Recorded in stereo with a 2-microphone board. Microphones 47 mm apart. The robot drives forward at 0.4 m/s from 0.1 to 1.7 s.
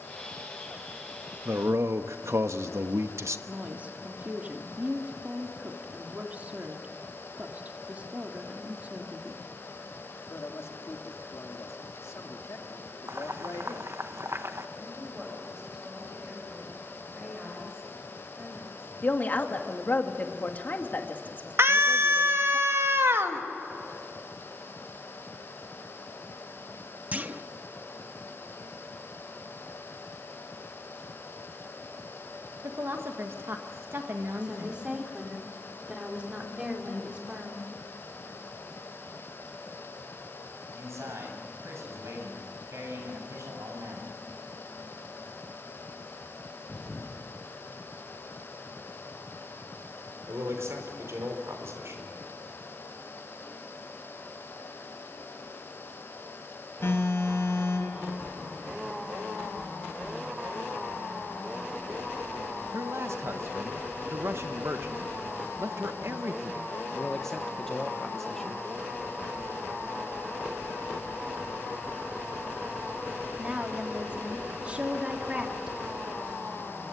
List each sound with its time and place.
1.4 s a man speaking: 75° right (ahead or behind), 1.2 m; by 3.4 s 80° right, 1.1 m
3.5 s a woman speaking: 35° right (ahead or behind), 2 m
10.3 s a man speaking: 85° left, 2 m
13.1 s boiling: 70° right (ahead or behind), 1.2 m
14.8 s a woman speaking: 15° right (ahead or behind), 5 m
19.0 s a woman speaking: 40° left (ahead or behind), 2 m
21.6 s a scream: 60° right (ahead or behind), 1.9 m
27.1 s a clunk: 35° right (ahead or behind), 0.8 m
32.6 s a woman speaking: 60° right (ahead or behind), 1.6 m
34.4 s a woman speaking: 25° right (ahead or behind), 3.5 m
40.8 s a man speaking: 85° right, 8 m
46.7 s a thud: 10° left (ahead or behind), 7 m
50.3 s a man speaking: 75° right (ahead or behind), 5 m
56.8 s an alarm: 60° left (ahead or behind), 6.5 m
62.7 s a man speaking: 70° right (ahead or behind), 1.3 m
66.9 s a man speaking: 10° left (ahead or behind), 1.1 m
73.4 s a woman speaking: 25° right (ahead or behind), 2.5 m